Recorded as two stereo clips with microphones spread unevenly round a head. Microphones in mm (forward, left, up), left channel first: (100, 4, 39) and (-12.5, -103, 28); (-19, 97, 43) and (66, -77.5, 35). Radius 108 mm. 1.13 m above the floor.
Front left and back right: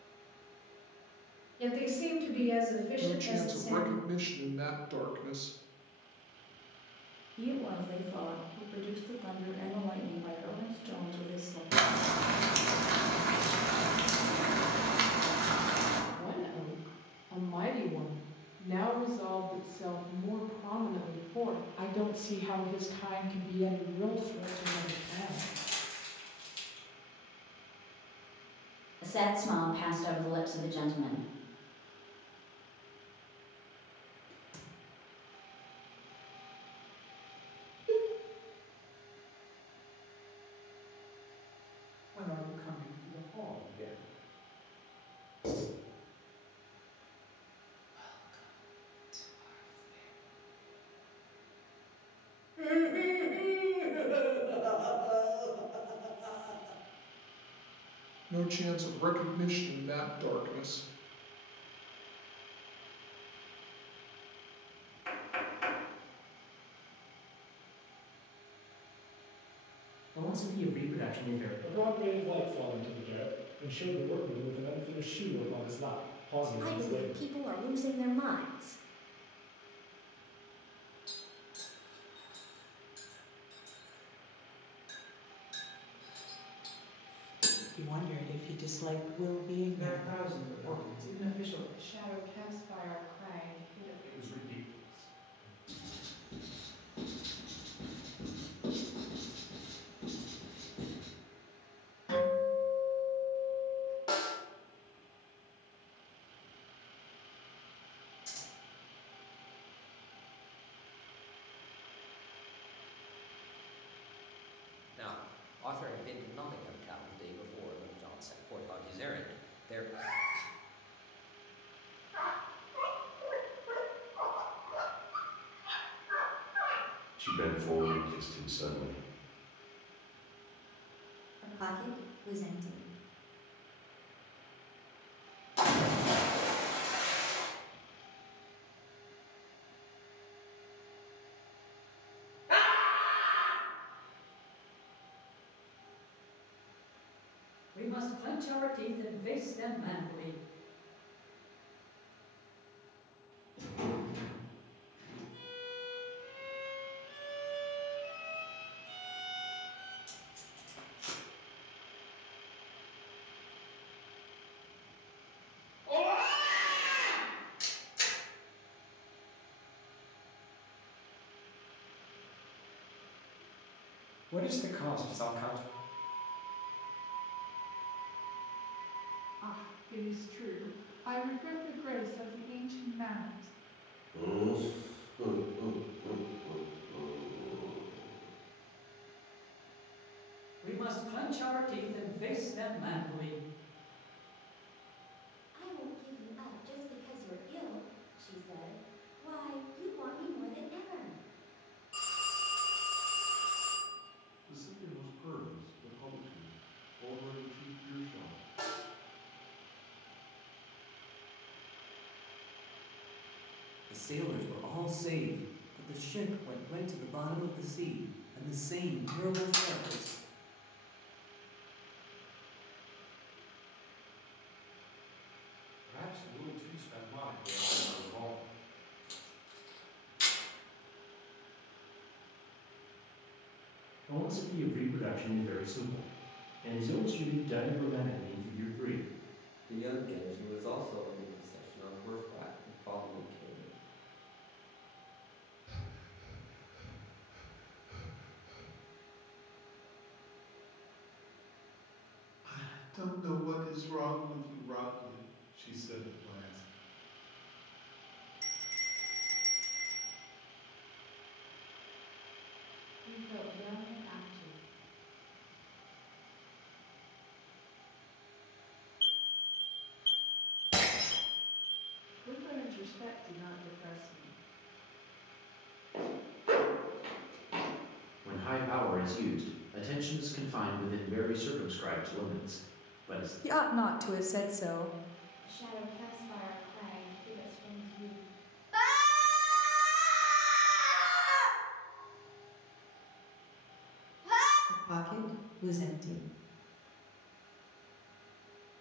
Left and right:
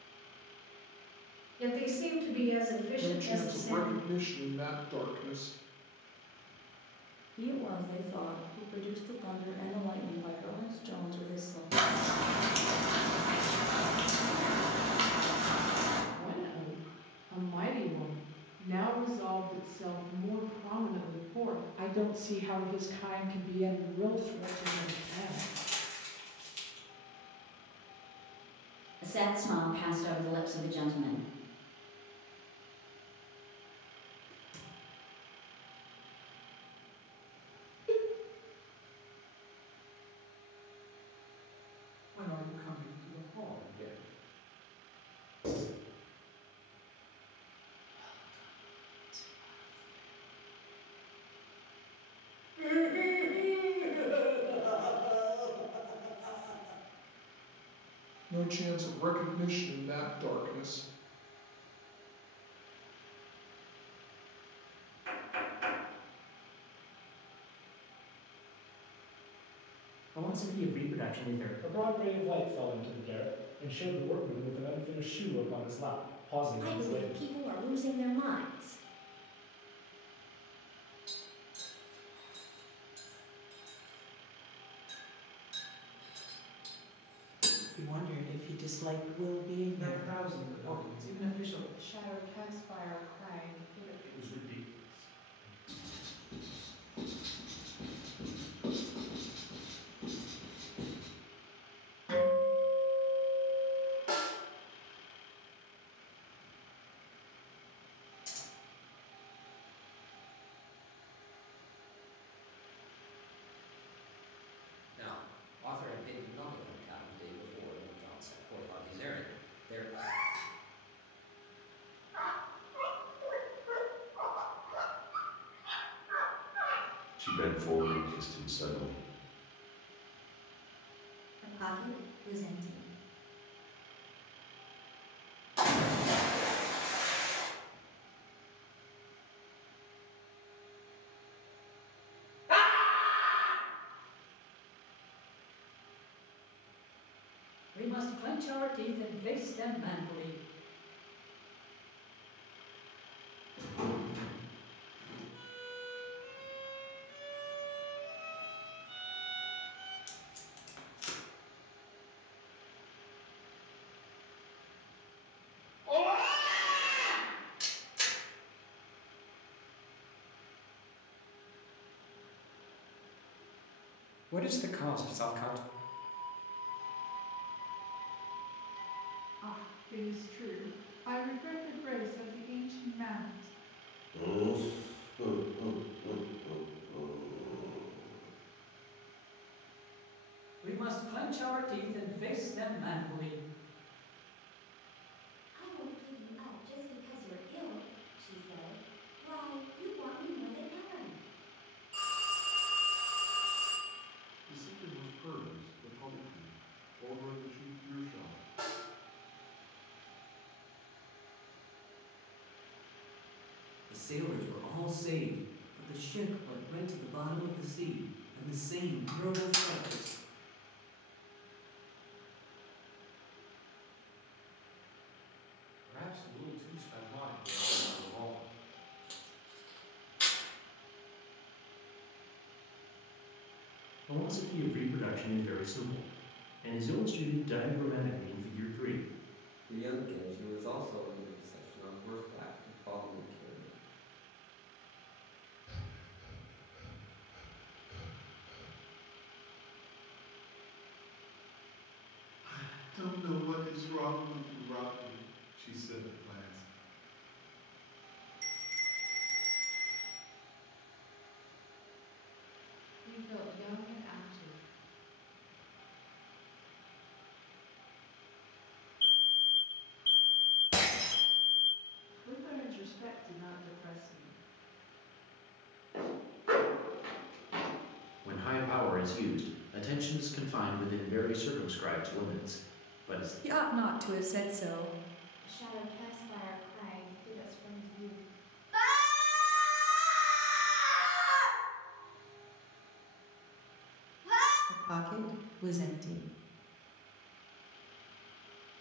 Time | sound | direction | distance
1.6 | a woman speaking | 10° right | 1.8 m
3.0 | a woman speaking | 145° right | 0.5 m
7.4 | a woman speaking | 160° left | 0.7 m
11.7 | frying | 125° right | 0.5 m
16.1 | a woman speaking | 15° right | 1.1 m
21.8 | a woman speaking | 15° right | 0.9 m
24.4 | crumpling | 15° right | 1.5 m
29.0 | a woman speaking | 25° right | 1.5 m
34.3 | a crack | 60° right | 1.3 m
37.9 | a cowbell | 160° right | 1.0 m
42.1 | a man speaking | 55° right | 1.9 m
45.4 | writing | 10° right | 2.0 m
47.9 | whispering | 50° right | 1.9 m
52.6 | laughter | 45° right | 1.7 m
58.3 | a woman speaking | 120° right | 0.7 m
65.0 | knocking | 45° right | 1.5 m
70.2 | a man speaking | 35° left | 0.9 m
71.6 | a man speaking | 160° right | 0.9 m
76.6 | a woman speaking | 90° right | 0.6 m
81.1 | tapping | 15° right | 1.5 m
87.8 | a woman speaking | 10° right | 0.7 m
89.8 | a man speaking | 15° right | 1.7 m
91.7 | a woman speaking | 170° right | 1.0 m
94.0 | a man speaking | 10° right | 1.9 m
95.7 | writing | 5° left | 1.7 m
102.1 | a guitar | 5° right | 1.4 m
104.1 | a snare drum | 20° right | 0.8 m
108.3 | scissors | 70° left | 1.0 m
115.0 | a man speaking | 50° right | 0.8 m
119.9 | a cat meowing | 95° left | 0.6 m
122.1 | a squeak | 60° right | 1.8 m
127.2 | a man speaking | straight behind | 0.9 m
131.4 | a woman speaking | 70° right | 0.9 m
135.6 | a splash | 5° right | 1.4 m
142.5 | a scream | 80° left | 1.2 m
147.8 | a man speaking | 75° left | 1.2 m
153.6 | a drawer | 5° left | 1.8 m
155.3 | a violin | 65° right | 1.4 m
160.1 | tape being pulled | 110° left | 0.8 m
165.9 | a scream | straight ahead | 1.6 m
167.6 | a camera shutter | 25° left | 1.3 m
174.3 | a man speaking | 105° left | 0.6 m
175.7 | a flute | 150° left | 0.7 m
179.4 | a woman speaking | 70° right | 1.4 m
184.1 | laughter | 170° left | 0.7 m
190.6 | a man speaking | 5° right | 1.8 m
195.5 | a woman speaking | 45° right | 1.5 m
201.9 | a phone ringing | 5° right | 1.5 m
204.5 | a man speaking | straight ahead | 1.5 m
208.6 | a snare drum | 5° right | 1.6 m
213.9 | a man speaking | 65° right | 0.8 m
219.1 | crushing | 15° right | 1.5 m
225.9 | a man speaking | 75° right | 0.9 m
227.4 | tape being pulled | 35° left | 0.9 m
234.1 | a man speaking | 100° left | 0.8 m
239.7 | a man speaking | 5° right | 1.1 m
245.7 | breathing | 175° right | 0.9 m
252.4 | a man speaking | 50° right | 1.6 m
258.4 | a bell | 70° right | 0.6 m
263.1 | a woman speaking | 160° left | 0.6 m
269.0 | a fire alarm | 20° right | 1.6 m
270.7 | breaking glass | 165° left | 1.2 m
272.2 | a woman speaking | 70° right | 1.4 m
275.9 | a zipper | 90° right | 0.8 m
278.2 | a man speaking | 140° left | 0.6 m
283.4 | a woman speaking | 30° right | 0.5 m
285.4 | a woman speaking | 145° left | 0.8 m
288.7 | a shout | 45° right | 2.0 m
294.7 | a woman speaking | 20° left | 0.7 m